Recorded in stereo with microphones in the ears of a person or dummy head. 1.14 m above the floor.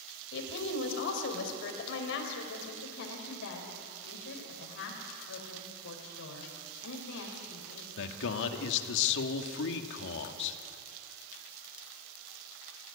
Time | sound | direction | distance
0.3 | a woman speaking | 65° left (ahead or behind) | 5.5 m
2.8 | a woman speaking | 70° left (ahead or behind) | 4.5 m
8.0 | a man speaking | 65° left (ahead or behind) | 2.5 m